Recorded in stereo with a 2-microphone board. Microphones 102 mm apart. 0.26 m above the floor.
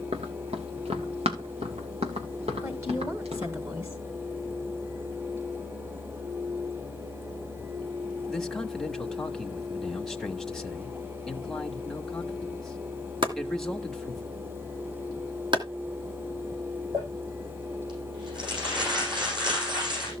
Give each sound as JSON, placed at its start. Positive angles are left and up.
{"t": 0.1, "sound": "running footsteps", "side_deg": -85, "distance_m": 1.9}
{"t": 2.6, "sound": "a woman speaking", "side_deg": -30, "distance_m": 3.0}
{"t": 8.3, "sound": "a man speaking", "side_deg": 5, "distance_m": 1.4}
{"t": 13.2, "sound": "chopping", "side_deg": -55, "distance_m": 2.5}
{"t": 16.9, "sound": "crumpling", "side_deg": -50, "distance_m": 8.5}